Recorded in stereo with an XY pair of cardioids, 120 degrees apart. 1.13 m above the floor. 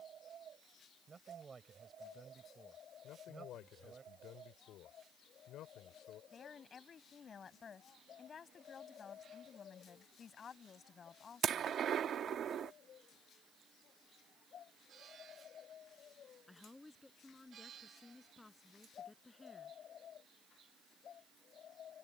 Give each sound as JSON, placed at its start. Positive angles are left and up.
{"t": 1.1, "sound": "a man speaking", "azimuth_deg": -30}
{"t": 3.0, "sound": "a man speaking", "azimuth_deg": 70}
{"t": 6.3, "sound": "a woman speaking", "azimuth_deg": 35}
{"t": 11.4, "sound": "a gunshot", "azimuth_deg": -50}
{"t": 16.5, "sound": "a woman speaking", "azimuth_deg": 10}